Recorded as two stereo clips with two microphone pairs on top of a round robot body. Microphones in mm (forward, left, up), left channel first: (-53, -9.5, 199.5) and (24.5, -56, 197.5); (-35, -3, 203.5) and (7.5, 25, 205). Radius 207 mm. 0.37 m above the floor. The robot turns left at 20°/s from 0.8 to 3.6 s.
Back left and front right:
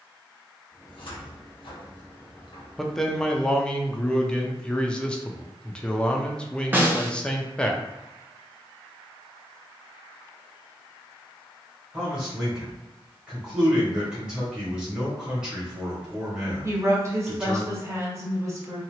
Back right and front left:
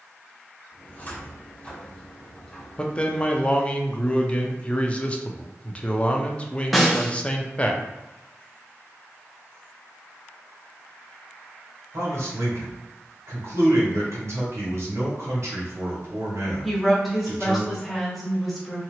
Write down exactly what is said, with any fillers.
But then my longing grew again irresistible, until on its wings I sank back. Thomas Lincoln, concluding that Kentucky was no country for a poor man, he rubbed his fleshless hands and whispered,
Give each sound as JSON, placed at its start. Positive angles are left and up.
{"t": 0.8, "sound": "a cupboard door", "azimuth_deg": 165, "distance_m": 1.2}
{"t": 2.8, "sound": "a man speaking", "azimuth_deg": -125, "distance_m": 0.8}
{"t": 6.7, "sound": "a snare drum", "azimuth_deg": -60, "distance_m": 1.0}
{"t": 11.9, "sound": "a man speaking", "azimuth_deg": 50, "distance_m": 1.8}
{"t": 16.6, "sound": "a woman speaking", "azimuth_deg": -60, "distance_m": 1.5}